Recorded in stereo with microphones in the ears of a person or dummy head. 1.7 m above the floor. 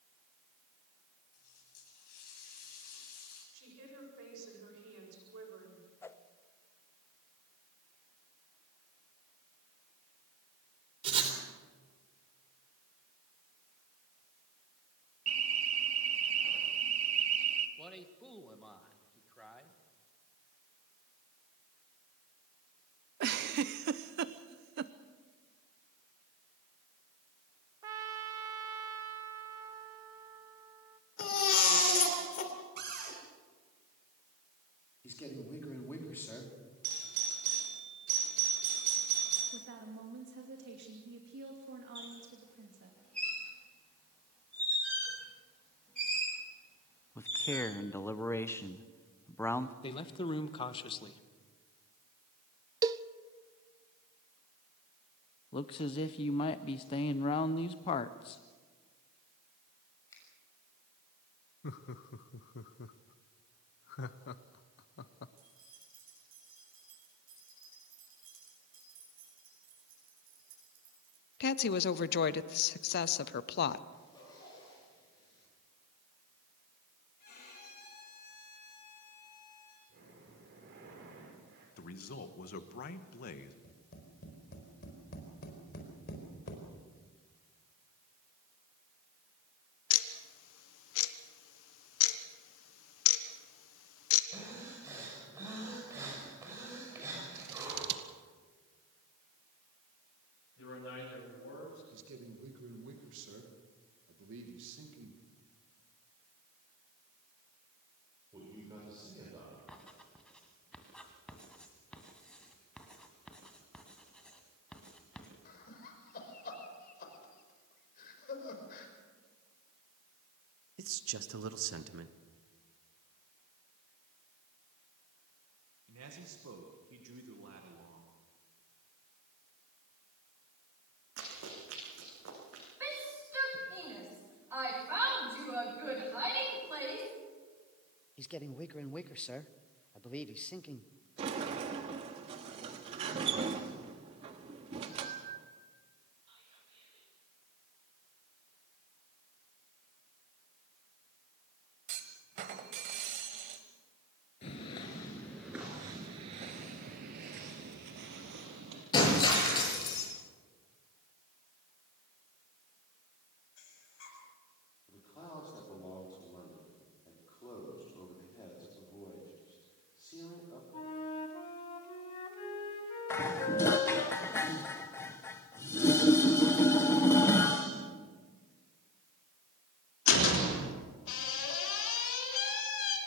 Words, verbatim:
She hid her face in her hands, quivering. What a fool am I, he cried. He's getting weaker and weaker, sir. Without a moment's hesitation, he appealed for an audience with the princess. With care and deliberation, the brown... They left the room cautiously. Looks as if you might be staying round these parts. Patsy was overjoyed at the success of her plot. The result was a bright blaze. You are neither worse. He's getting weaker and weaker, sir. I believe he's sinking. What do you got to say about it? It's just a little sentiment. And as he spoke, he drew the lad along. Mister Penis, I found you a good hiding place. He's getting weaker and weaker, sir. I believe he's sinking. The clouds that belong to London had closed over the heads of the voyagers, sealing up.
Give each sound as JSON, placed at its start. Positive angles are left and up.
{"t": 1.3, "sound": "a running tap", "side_deg": 55, "distance_m": 9.5}
{"t": 3.5, "sound": "a woman speaking", "side_deg": -75, "distance_m": 8.5}
{"t": 6.0, "sound": "a whoosh", "side_deg": 15, "distance_m": 0.8}
{"t": 11.0, "sound": "writing", "side_deg": -35, "distance_m": 3.5}
{"t": 15.3, "sound": "an alarm", "side_deg": -35, "distance_m": 1.8}
{"t": 17.8, "sound": "a man speaking", "side_deg": 5, "distance_m": 1.8}
{"t": 23.2, "sound": "a giggle", "side_deg": -50, "distance_m": 0.8}
{"t": 27.8, "sound": "a trumpet", "side_deg": -15, "distance_m": 0.9}
{"t": 31.2, "sound": "a baby crying", "side_deg": 50, "distance_m": 2.5}
{"t": 32.8, "sound": "a cupboard door", "side_deg": -50, "distance_m": 6.0}
{"t": 35.0, "sound": "a man speaking", "side_deg": 15, "distance_m": 3.5}
{"t": 36.8, "sound": "a doorbell", "side_deg": -50, "distance_m": 8.5}
{"t": 39.5, "sound": "a woman speaking", "side_deg": -55, "distance_m": 2.5}
{"t": 42.0, "sound": "a squeak", "side_deg": 5, "distance_m": 7.5}
{"t": 47.1, "sound": "a man speaking", "side_deg": 15, "distance_m": 0.8}
{"t": 49.8, "sound": "a man speaking", "side_deg": 30, "distance_m": 1.3}
{"t": 52.8, "sound": "a cowbell", "side_deg": -20, "distance_m": 0.6}
{"t": 55.5, "sound": "a man speaking", "side_deg": 25, "distance_m": 0.6}
{"t": 60.1, "sound": "a finger snap", "side_deg": 15, "distance_m": 6.5}
{"t": 61.6, "sound": "laughter", "side_deg": 60, "distance_m": 0.7}
{"t": 65.4, "sound": "keys jangling", "side_deg": -40, "distance_m": 6.0}
{"t": 71.4, "sound": "a woman speaking", "side_deg": 60, "distance_m": 0.7}
{"t": 73.9, "sound": "a zipper", "side_deg": 20, "distance_m": 9.0}
{"t": 77.2, "sound": "a violin", "side_deg": 50, "distance_m": 3.5}
{"t": 79.9, "sound": "breathing", "side_deg": -60, "distance_m": 6.0}
{"t": 81.8, "sound": "a man speaking", "side_deg": 55, "distance_m": 1.3}
{"t": 83.6, "sound": "tapping", "side_deg": 55, "distance_m": 4.5}
{"t": 89.9, "sound": "ticking", "side_deg": 75, "distance_m": 1.3}
{"t": 94.3, "sound": "breathing", "side_deg": -15, "distance_m": 7.0}
{"t": 97.3, "sound": "scissors", "side_deg": -60, "distance_m": 1.8}
{"t": 100.6, "sound": "a man speaking", "side_deg": 85, "distance_m": 9.5}
{"t": 101.9, "sound": "a man speaking", "side_deg": -70, "distance_m": 2.5}
{"t": 108.3, "sound": "a man speaking", "side_deg": -25, "distance_m": 6.5}
{"t": 109.7, "sound": "writing", "side_deg": 5, "distance_m": 2.0}
{"t": 115.5, "sound": "laughter", "side_deg": 55, "distance_m": 6.0}
{"t": 120.8, "sound": "a man speaking", "side_deg": -70, "distance_m": 1.0}
{"t": 125.9, "sound": "a man speaking", "side_deg": -75, "distance_m": 2.0}
{"t": 131.2, "sound": "running footsteps", "side_deg": -75, "distance_m": 7.0}
{"t": 132.8, "sound": "a shout", "side_deg": -10, "distance_m": 8.5}
{"t": 138.2, "sound": "a man speaking", "side_deg": 10, "distance_m": 0.7}
{"t": 141.2, "sound": "a sliding door", "side_deg": -25, "distance_m": 1.4}
{"t": 146.3, "sound": "whispering", "side_deg": -30, "distance_m": 3.0}
{"t": 151.9, "sound": "a clunk", "side_deg": -40, "distance_m": 1.8}
{"t": 154.4, "sound": "footsteps", "side_deg": 30, "distance_m": 1.9}
{"t": 158.9, "sound": "breaking glass", "side_deg": 25, "distance_m": 7.0}
{"t": 163.6, "sound": "breathing", "side_deg": 80, "distance_m": 7.5}
{"t": 164.9, "sound": "a man speaking", "side_deg": 25, "distance_m": 4.0}
{"t": 170.7, "sound": "a flute", "side_deg": 30, "distance_m": 1.8}
{"t": 173.1, "sound": "dishes clattering", "side_deg": 15, "distance_m": 0.7}
{"t": 180.1, "sound": "a door slam", "side_deg": 80, "distance_m": 3.5}